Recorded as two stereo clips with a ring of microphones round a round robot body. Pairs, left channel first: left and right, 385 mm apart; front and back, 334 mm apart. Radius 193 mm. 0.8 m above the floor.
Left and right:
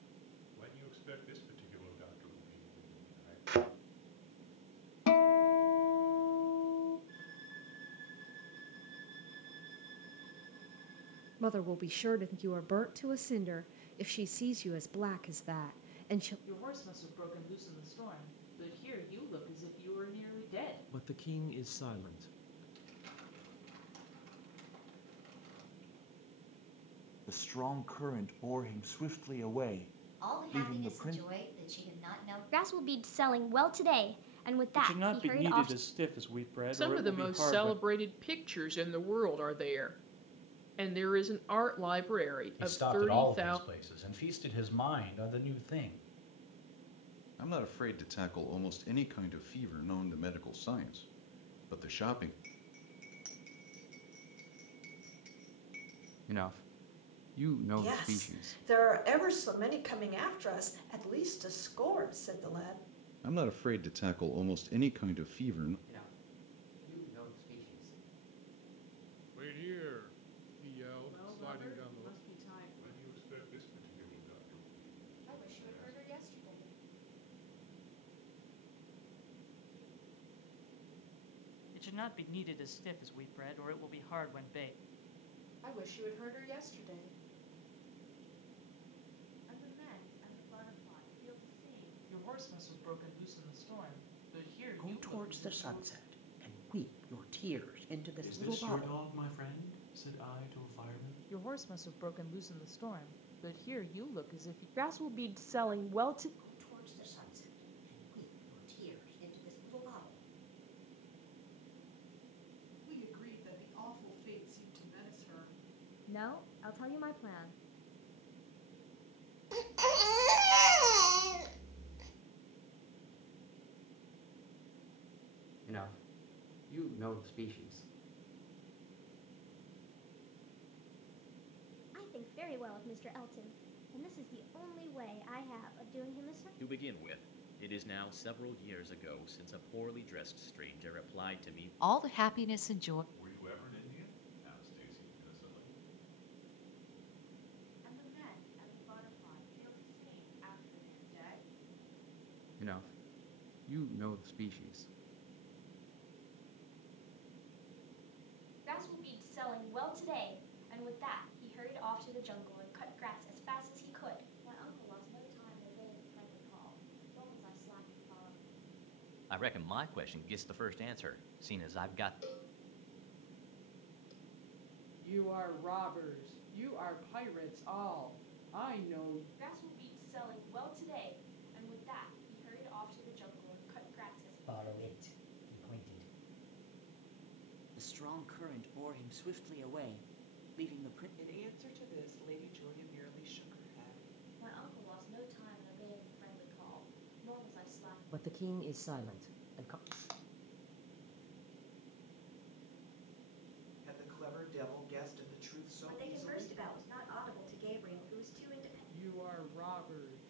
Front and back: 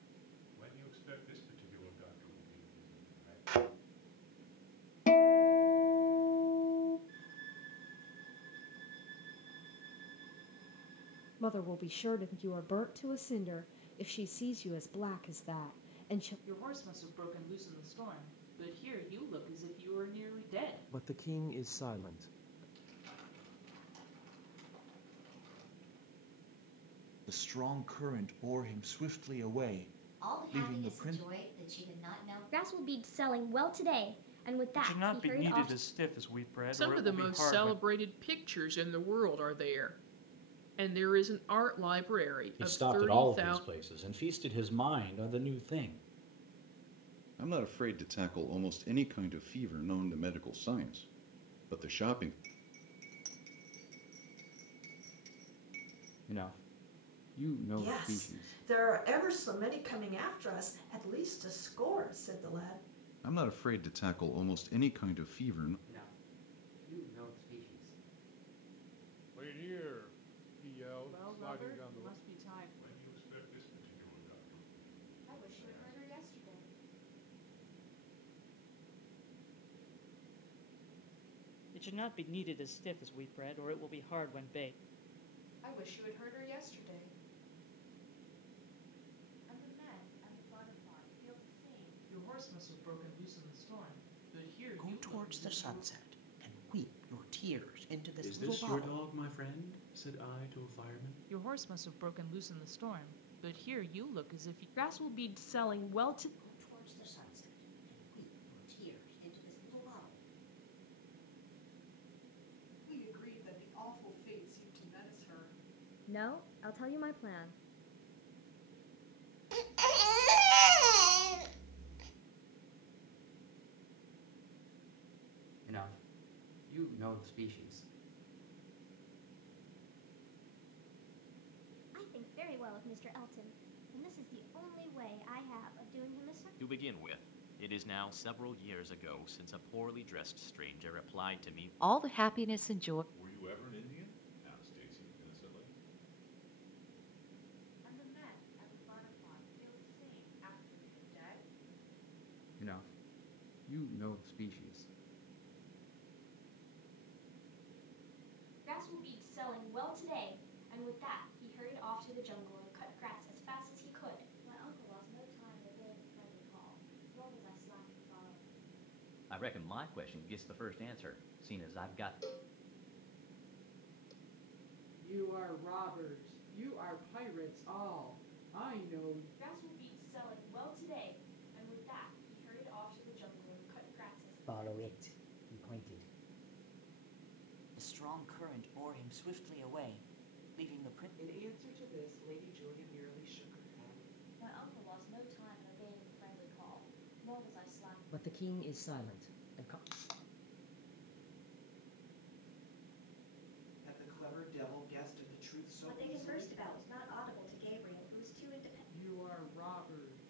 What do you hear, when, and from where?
0.6 s a man speaking: 130° right, 4.5 m
3.5 s a thud: 155° right, 1.0 m
5.1 s a guitar: 60° left, 0.6 m
7.1 s a violin: 130° right, 6 m
11.4 s a woman speaking: 50° right, 0.5 m
16.5 s a woman speaking: 145° left, 2.5 m
20.9 s a woman speaking: 75° left, 0.6 m
22.8 s crumpling: 130° right, 6 m
27.3 s a man speaking: 170° left, 1.1 m
30.2 s a woman speaking: 130° right, 5 m
32.5 s a woman speaking: 125° right, 0.7 m
34.8 s a man speaking: 15° right, 1.0 m
36.7 s a woman speaking: 175° right, 0.8 m
42.6 s a man speaking: 105° left, 2.0 m
47.4 s a man speaking: 110° left, 1.0 m
52.4 s cutlery clinking: 175° right, 3 m
56.3 s a man speaking: 70° right, 0.7 m
57.8 s a woman speaking: 125° right, 3 m
63.2 s a man speaking: 20° right, 0.5 m
65.9 s a man speaking: 115° right, 4 m
69.4 s a man speaking: 85° right, 1.0 m
71.1 s a woman speaking: 150° left, 1.3 m
72.8 s a man speaking: 25° right, 7.5 m
75.3 s a woman speaking: 95° right, 5.5 m
81.7 s a man speaking: 65° left, 0.8 m
85.6 s a woman speaking: 10° right, 3.5 m
89.5 s a woman speaking: 140° right, 4.5 m
92.1 s a woman speaking: 125° right, 6 m
94.8 s a woman speaking: 175° right, 1.4 m
98.2 s a man speaking: 55° left, 2.5 m
101.3 s a woman speaking: 170° left, 0.7 m
104.8 s a woman speaking: 10° right, 0.7 m
106.4 s a woman speaking: 45° right, 8.5 m
112.9 s a woman speaking: 30° right, 8.5 m
116.1 s a woman speaking: 50° left, 0.5 m
119.5 s a baby crying: 170° right, 1.5 m
125.7 s a man speaking: 175° left, 3 m
131.9 s a woman speaking: straight behind, 1.1 m
136.6 s a man speaking: 25° left, 0.8 m
141.8 s a woman speaking: 85° left, 0.5 m
143.1 s a man speaking: 65° left, 3 m
147.8 s a woman speaking: 45° right, 7.5 m
152.6 s a man speaking: 45° right, 0.8 m
158.7 s a woman speaking: 130° right, 5.5 m
164.4 s a woman speaking: 125° right, 5 m
169.3 s a man speaking: 85° right, 0.9 m
172.2 s a cowbell: 80° left, 2.5 m
175.0 s a woman speaking: 115° right, 1.6 m
179.4 s a woman speaking: 50° right, 6 m
184.5 s a man speaking: 80° left, 1.9 m
187.8 s a man speaking: 155° right, 1.4 m
191.2 s a woman speaking: 110° right, 3.5 m
194.4 s a woman speaking: 30° right, 5.5 m
198.1 s a woman speaking: 15° right, 1.0 m
199.9 s a pop: 10° right, 1.2 m
203.8 s a man speaking: 30° right, 8 m
205.8 s a woman speaking: 45° right, 9 m
208.9 s a woman speaking: 40° right, 1.4 m